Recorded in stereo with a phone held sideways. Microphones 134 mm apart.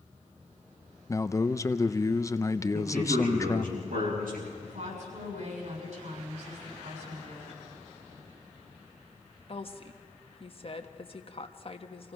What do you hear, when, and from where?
1.1 s a man speaking: 25° left (ahead or behind), 0.7 m
2.7 s a man speaking: 80° right, 9 m
4.6 s a woman speaking: 65° right (ahead or behind), 7 m
9.5 s a woman speaking: 45° left (ahead or behind), 1.5 m